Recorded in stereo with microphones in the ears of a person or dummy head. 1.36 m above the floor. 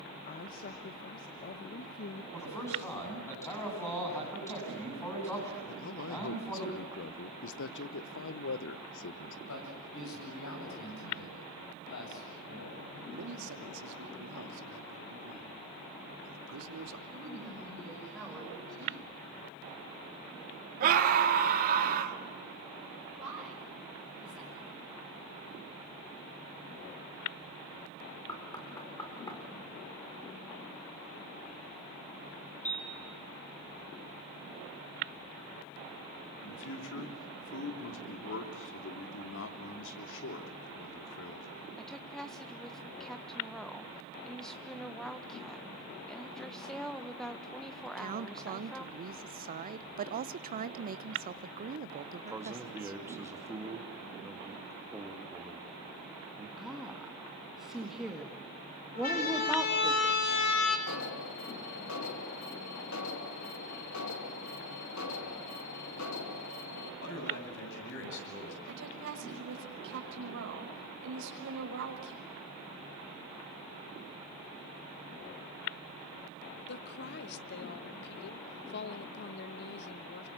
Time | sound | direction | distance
0.3 | a woman speaking | 45° left (ahead or behind) | 1.0 m
2.3 | a man speaking | 15° left (ahead or behind) | 9 m
5.7 | a man speaking | 65° left (ahead or behind) | 1.2 m
9.4 | a man speaking | 75° left (ahead or behind) | 9.5 m
13.1 | a man speaking | 90° right | 2.5 m
17.1 | a woman speaking | centre (ahead or behind) | 6.5 m
20.8 | a scream | 45° right (ahead or behind) | 2.5 m
23.2 | a woman speaking | 10° right (ahead or behind) | 6.5 m
28.3 | knocking | 20° left (ahead or behind) | 4 m
32.6 | a piano | 45° left (ahead or behind) | 10 m
36.4 | a man speaking | 65° left (ahead or behind) | 2.5 m
41.8 | a woman speaking | 5° left (ahead or behind) | 1.4 m
47.9 | a woman speaking | 45° right (ahead or behind) | 0.9 m
52.3 | a man speaking | 15° right (ahead or behind) | 2.0 m
56.6 | a woman speaking | 5° right (ahead or behind) | 1.9 m
59.0 | a siren | 45° left (ahead or behind) | 3 m
60.9 | an alarm | 80° left | 3 m
67.0 | a man speaking | 70° left (ahead or behind) | 8.5 m
68.7 | a woman speaking | 70° right (ahead or behind) | 5 m
76.7 | a woman speaking | 60° left (ahead or behind) | 1.1 m